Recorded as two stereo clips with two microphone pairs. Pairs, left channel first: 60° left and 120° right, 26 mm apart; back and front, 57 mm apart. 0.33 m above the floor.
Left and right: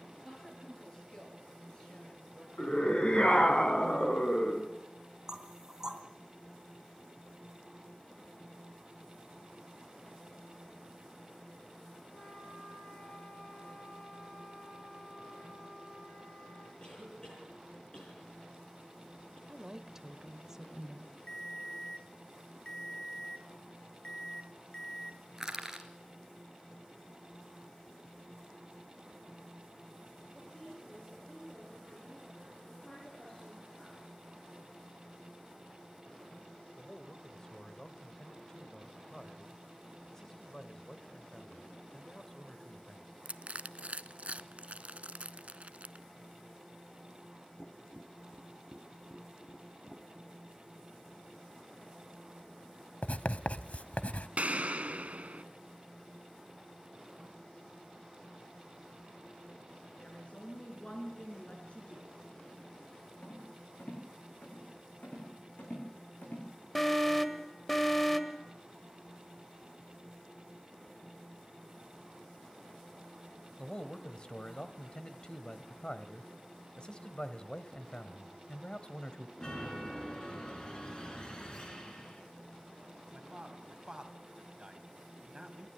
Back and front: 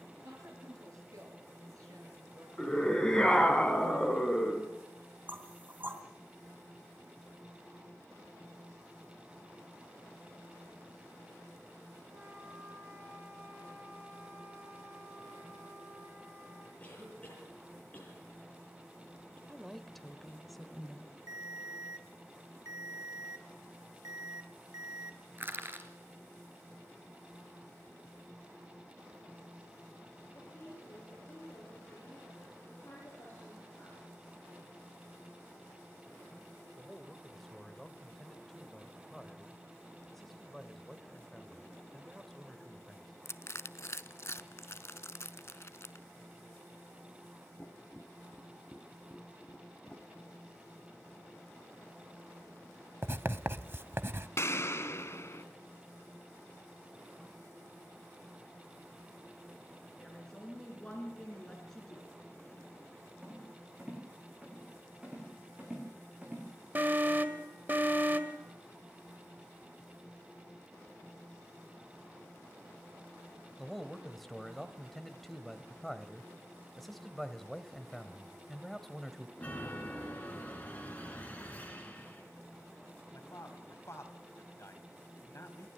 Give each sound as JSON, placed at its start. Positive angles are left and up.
{"t": 0.2, "sound": "a woman speaking", "azimuth_deg": -10, "distance_m": 8.0}
{"t": 2.6, "sound": "a scream", "azimuth_deg": 100, "distance_m": 3.5}
{"t": 5.3, "sound": "knocking", "azimuth_deg": -55, "distance_m": 2.5}
{"t": 12.1, "sound": "a flute", "azimuth_deg": 40, "distance_m": 7.0}
{"t": 16.8, "sound": "a cough", "azimuth_deg": 115, "distance_m": 7.5}
{"t": 19.5, "sound": "a woman speaking", "azimuth_deg": -100, "distance_m": 1.0}
{"t": 21.3, "sound": "a ringtone", "azimuth_deg": -10, "distance_m": 0.8}
{"t": 25.4, "sound": "crushing", "azimuth_deg": -55, "distance_m": 2.0}
{"t": 30.3, "sound": "a woman speaking", "azimuth_deg": 130, "distance_m": 9.5}
{"t": 36.8, "sound": "a man speaking", "azimuth_deg": 100, "distance_m": 1.3}
{"t": 43.2, "sound": "crushing", "azimuth_deg": -145, "distance_m": 0.5}
{"t": 47.6, "sound": "tapping", "azimuth_deg": 115, "distance_m": 1.2}
{"t": 53.0, "sound": "writing", "azimuth_deg": 40, "distance_m": 0.7}
{"t": 54.4, "sound": "an explosion", "azimuth_deg": -145, "distance_m": 1.0}
{"t": 60.0, "sound": "a woman speaking", "azimuth_deg": 100, "distance_m": 4.0}
{"t": 63.2, "sound": "a rattle", "azimuth_deg": 70, "distance_m": 6.0}
{"t": 66.8, "sound": "an alarm", "azimuth_deg": -20, "distance_m": 1.1}
{"t": 73.6, "sound": "a man speaking", "azimuth_deg": 95, "distance_m": 1.3}
{"t": 79.4, "sound": "a chime", "azimuth_deg": 115, "distance_m": 3.5}
{"t": 83.1, "sound": "a man speaking", "azimuth_deg": -175, "distance_m": 2.5}